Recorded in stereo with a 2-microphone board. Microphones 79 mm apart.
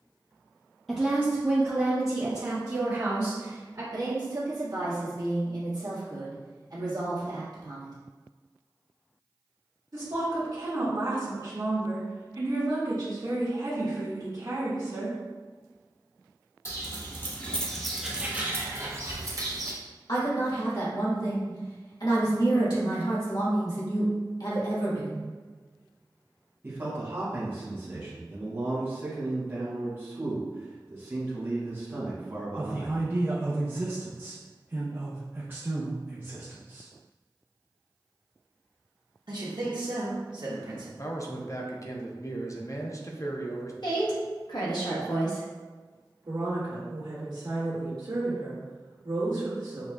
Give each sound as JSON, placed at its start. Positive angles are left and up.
{"t": 0.9, "sound": "a woman speaking", "side_deg": 0, "distance_m": 0.5}
{"t": 3.9, "sound": "a woman speaking", "side_deg": -55, "distance_m": 1.4}
{"t": 9.9, "sound": "a woman speaking", "side_deg": -55, "distance_m": 1.2}
{"t": 16.6, "sound": "footsteps", "side_deg": 40, "distance_m": 1.3}
{"t": 20.1, "sound": "a woman speaking", "side_deg": 55, "distance_m": 1.4}
{"t": 26.6, "sound": "a man speaking", "side_deg": -30, "distance_m": 1.2}
{"t": 32.6, "sound": "a man speaking", "side_deg": -25, "distance_m": 0.5}
{"t": 39.3, "sound": "a man speaking", "side_deg": -70, "distance_m": 1.2}
{"t": 41.0, "sound": "a man speaking", "side_deg": 40, "distance_m": 0.5}
{"t": 43.8, "sound": "a woman speaking", "side_deg": 65, "distance_m": 1.1}
{"t": 46.3, "sound": "a woman speaking", "side_deg": -65, "distance_m": 1.9}